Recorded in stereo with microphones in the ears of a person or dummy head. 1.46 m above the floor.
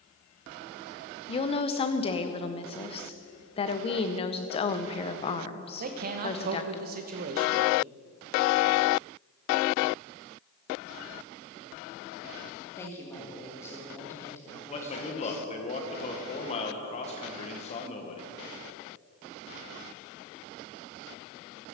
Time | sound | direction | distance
1.3 | a woman speaking | 25° left (ahead or behind) | 0.7 m
5.8 | a man speaking | 55° right (ahead or behind) | 1.1 m
12.8 | a woman speaking | 10° left (ahead or behind) | 1.6 m
14.7 | a man speaking | 25° left (ahead or behind) | 1.5 m